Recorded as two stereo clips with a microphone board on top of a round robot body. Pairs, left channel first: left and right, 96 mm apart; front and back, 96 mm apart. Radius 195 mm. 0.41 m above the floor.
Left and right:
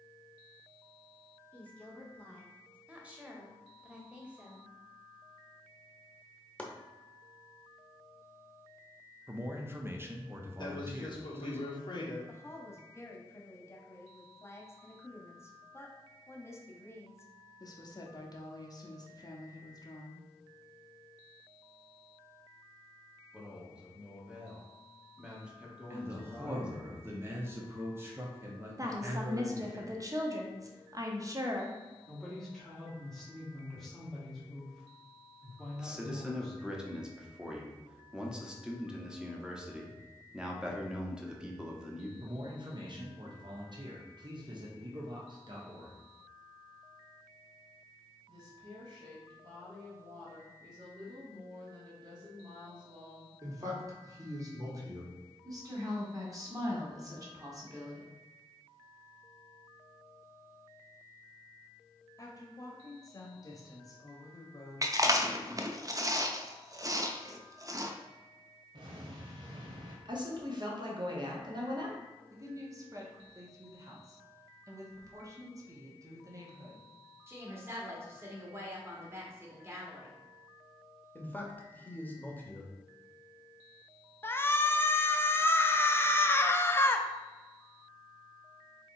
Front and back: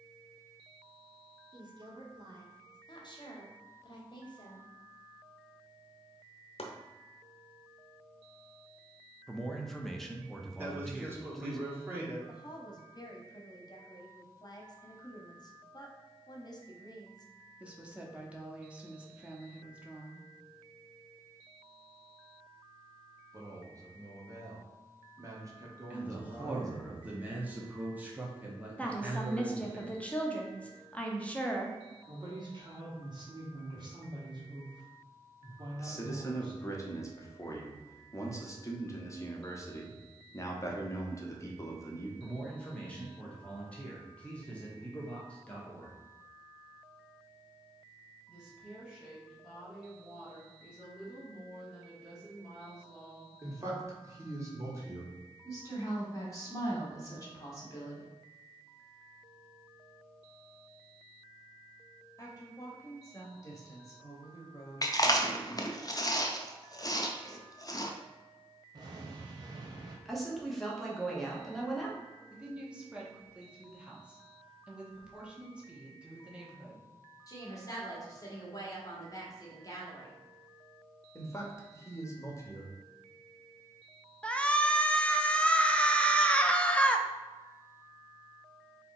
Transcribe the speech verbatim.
Ezekiel replied, "Not sure, but I think so." For more information or to That was volunteer, just what we please. were afraid of. The hall was very prettily decorated with flags and accoutrements, but one missed the greens. This was said by Dolly as soon as the family had withdrawn. But all was of no avail. Madge kept going And the to rise. horror of the man's approach struck him like That is some mischief of the children's, I'm sure. Nobody's child must sleep under somebody's roof. And why A not citizen of yours? Britain is before you, once a student in this university, now better known to the people of the For Newton. more information or to volunteer, please visit LibriVox dot org. This pear-shaped body of water is a little more than a dozen miles long. In fact, he is not here. Mister Halifax smiled at such a possibility. After walking some distance over the road, I simply felt like going out, and I went out. The good news spread quickly through the house, and with proportionate speed through the neighborhood. She and her satellites are sitting away up on the back seat of the gallery. In fact, he is not here.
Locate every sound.
1.5 s a woman speaking: 160° left, 1.6 m
2.9 s a woman speaking: 15° right, 1.4 m
6.6 s chopping: 10° left, 0.8 m
9.3 s a man speaking: 85° right, 0.9 m
10.6 s a man speaking: 115° left, 1.7 m
12.3 s a woman speaking: 35° left, 1.2 m
17.6 s a woman speaking: 110° left, 1.3 m
23.3 s a man speaking: 160° right, 1.6 m
25.9 s a man speaking: 125° right, 1.3 m
28.8 s a woman speaking: 70° right, 1.1 m
32.1 s a woman speaking: 175° left, 1.9 m
35.8 s a man speaking: 15° right, 1.2 m
42.2 s a man speaking: 75° right, 1.1 m
48.3 s a woman speaking: 100° right, 1.6 m
53.4 s a man speaking: 130° right, 1.7 m
55.5 s a woman speaking: 45° right, 1.9 m
62.2 s a woman speaking: 50° left, 1.1 m
64.8 s chewing: 40° right, 0.7 m
68.7 s an explosion: 130° right, 0.6 m
70.0 s a woman speaking: 90° right, 1.6 m
72.3 s a woman speaking: 110° right, 1.4 m
77.3 s a woman speaking: 35° right, 1.7 m
81.2 s a man speaking: 35° left, 1.3 m
84.2 s a shout: 65° left, 0.8 m